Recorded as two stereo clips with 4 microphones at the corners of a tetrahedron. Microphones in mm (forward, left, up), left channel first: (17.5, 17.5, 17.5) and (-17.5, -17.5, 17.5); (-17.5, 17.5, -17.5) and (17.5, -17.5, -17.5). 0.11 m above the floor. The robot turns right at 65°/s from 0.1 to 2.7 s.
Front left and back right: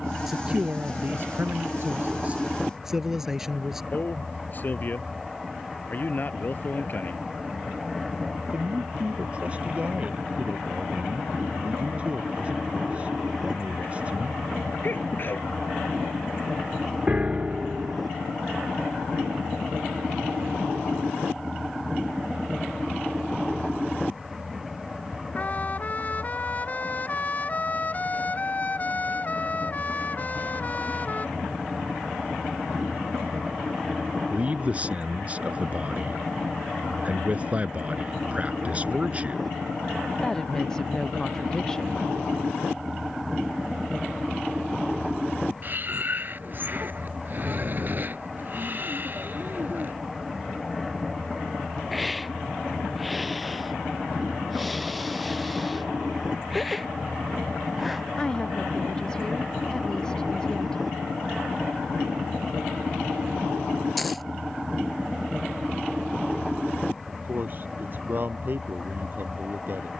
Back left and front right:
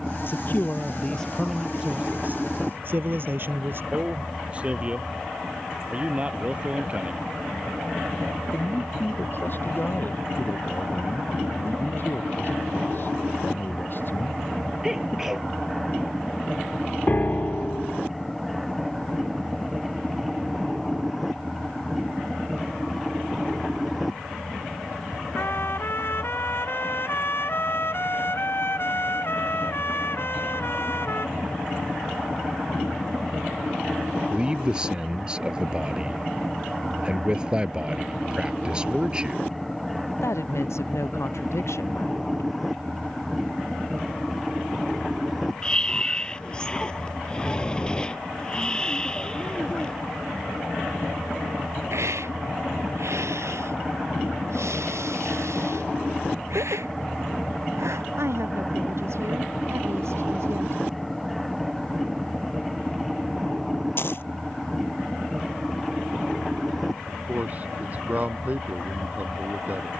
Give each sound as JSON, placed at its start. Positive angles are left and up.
{"t": 0.3, "sound": "a man speaking", "azimuth_deg": 145}
{"t": 3.9, "sound": "a man speaking", "azimuth_deg": 10}
{"t": 8.5, "sound": "a man speaking", "azimuth_deg": 170}
{"t": 14.8, "sound": "a sneeze", "azimuth_deg": 35}
{"t": 17.1, "sound": "a piano", "azimuth_deg": 170}
{"t": 25.4, "sound": "a trumpet", "azimuth_deg": 100}
{"t": 34.3, "sound": "a man speaking", "azimuth_deg": -100}
{"t": 40.2, "sound": "a woman speaking", "azimuth_deg": 125}
{"t": 45.6, "sound": "breathing", "azimuth_deg": -160}
{"t": 51.9, "sound": "a hiss", "azimuth_deg": -45}
{"t": 58.2, "sound": "a woman speaking", "azimuth_deg": -25}
{"t": 64.0, "sound": "a dropped coin", "azimuth_deg": 135}
{"t": 67.1, "sound": "a man speaking", "azimuth_deg": -95}